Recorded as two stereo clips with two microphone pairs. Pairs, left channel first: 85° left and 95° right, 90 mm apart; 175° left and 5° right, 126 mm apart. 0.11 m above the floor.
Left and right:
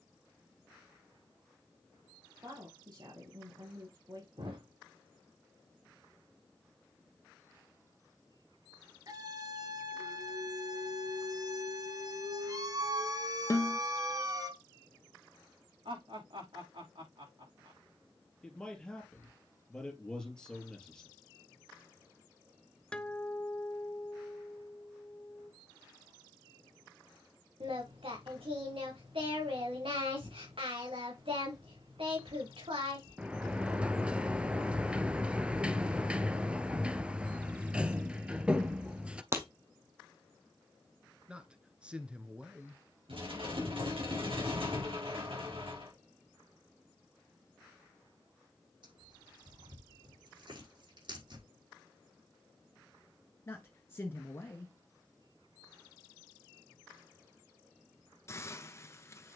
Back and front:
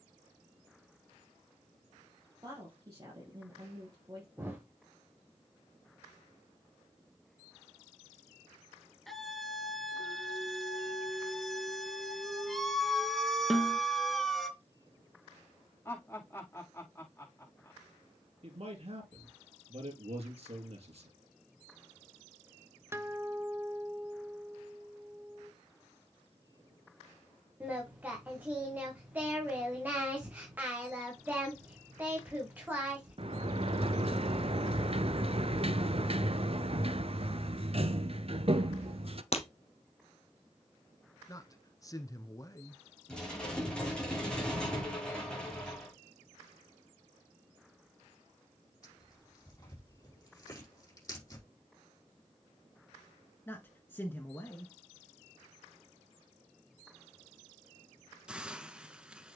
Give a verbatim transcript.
Follow, he shouted in an unmoved voice. It might happen, but it wasn't so necessary. Mocha and Tino, they're really nice. I love them. They pooped twice. Not send him away. Not send him away.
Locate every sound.
2.4 s a woman speaking: 60° right, 4.5 m
4.4 s a thud: 75° right, 3 m
9.1 s a scream: 95° right, 1.8 m
13.5 s a snare drum: 85° left, 1.1 m
15.8 s laughter: 110° right, 7 m
18.4 s a man speaking: 5° left, 3 m
22.9 s a guitar: 30° left, 0.9 m
27.6 s singing: 80° right, 4 m
33.2 s a sliding door: 20° right, 0.8 m
39.3 s breaking glass: 155° right, 1.7 m
41.3 s a man speaking: 165° right, 1.2 m
43.1 s dishes clattering: 100° right, 5.5 m
48.8 s tearing paper: 120° right, 5.5 m
53.5 s a man speaking: 115° left, 1.4 m
58.3 s a hiss: 70° left, 1.2 m